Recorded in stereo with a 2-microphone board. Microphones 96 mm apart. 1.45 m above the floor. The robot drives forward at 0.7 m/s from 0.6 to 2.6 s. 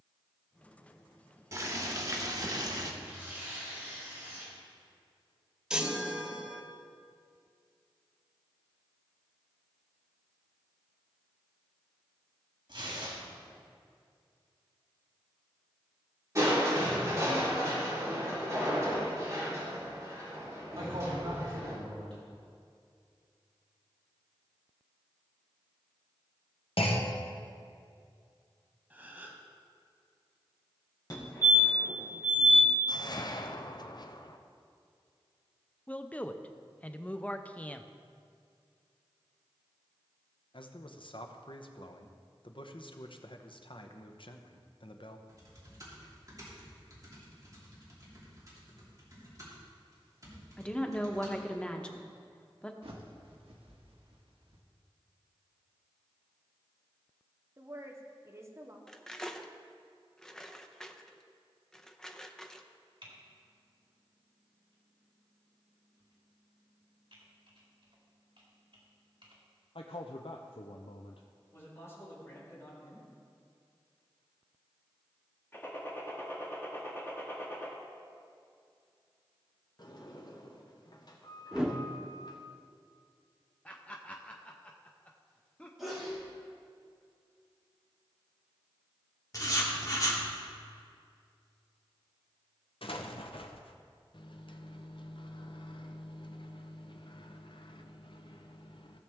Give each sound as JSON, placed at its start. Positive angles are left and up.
{"t": 1.5, "sound": "boiling", "side_deg": -35, "distance_m": 1.5}
{"t": 3.0, "sound": "tearing paper", "side_deg": -20, "distance_m": 3.5}
{"t": 5.7, "sound": "a chime", "side_deg": -10, "distance_m": 0.8}
{"t": 12.7, "sound": "tearing paper", "side_deg": -55, "distance_m": 3.0}
{"t": 16.4, "sound": "crushing", "side_deg": -35, "distance_m": 3.5}
{"t": 20.8, "sound": "a man speaking", "side_deg": -65, "distance_m": 2.5}
{"t": 26.8, "sound": "a clunk", "side_deg": 80, "distance_m": 1.1}
{"t": 28.9, "sound": "a gasp", "side_deg": -20, "distance_m": 1.3}
{"t": 31.1, "sound": "a fire alarm", "side_deg": 40, "distance_m": 2.0}
{"t": 32.9, "sound": "a whoosh", "side_deg": 45, "distance_m": 0.6}
{"t": 35.9, "sound": "a man speaking", "side_deg": 15, "distance_m": 0.6}
{"t": 40.5, "sound": "a man speaking", "side_deg": 60, "distance_m": 0.8}
{"t": 45.3, "sound": "typing on a keyboard", "side_deg": -40, "distance_m": 3.0}
{"t": 50.6, "sound": "a woman speaking", "side_deg": 10, "distance_m": 1.0}
{"t": 52.8, "sound": "a bird", "side_deg": -80, "distance_m": 1.5}
{"t": 57.6, "sound": "a woman speaking", "side_deg": -30, "distance_m": 1.1}
{"t": 58.9, "sound": "cutlery clinking", "side_deg": 5, "distance_m": 0.6}
{"t": 63.0, "sound": "typing on a keyboard", "side_deg": -65, "distance_m": 2.5}
{"t": 69.8, "sound": "a man speaking", "side_deg": 75, "distance_m": 0.6}
{"t": 71.5, "sound": "a man speaking", "side_deg": 25, "distance_m": 3.5}
{"t": 75.5, "sound": "a gunshot", "side_deg": 25, "distance_m": 1.7}
{"t": 79.8, "sound": "a sliding door", "side_deg": 45, "distance_m": 1.1}
{"t": 81.5, "sound": "a whoosh", "side_deg": -5, "distance_m": 1.2}
{"t": 83.7, "sound": "laughter", "side_deg": 15, "distance_m": 0.6}
{"t": 85.8, "sound": "a sneeze", "side_deg": 0, "distance_m": 4.0}
{"t": 89.3, "sound": "writing", "side_deg": 40, "distance_m": 1.8}
{"t": 92.8, "sound": "an explosion", "side_deg": 70, "distance_m": 0.7}
{"t": 94.1, "sound": "a microwave", "side_deg": 60, "distance_m": 0.6}